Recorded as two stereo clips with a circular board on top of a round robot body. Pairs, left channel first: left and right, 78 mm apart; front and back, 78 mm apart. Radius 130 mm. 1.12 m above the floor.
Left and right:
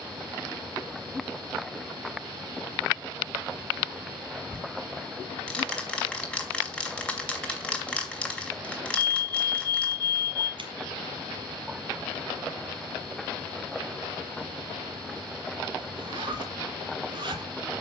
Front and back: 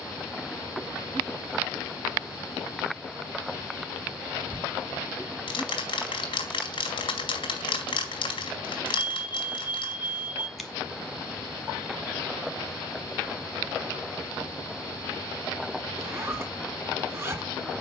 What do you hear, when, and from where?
4.5 s ticking: 15° left, 2 m
8.9 s a fire alarm: 20° left, 3.5 m
10.6 s scissors: 90° right, 2.0 m
16.0 s a zipper: 120° right, 2.5 m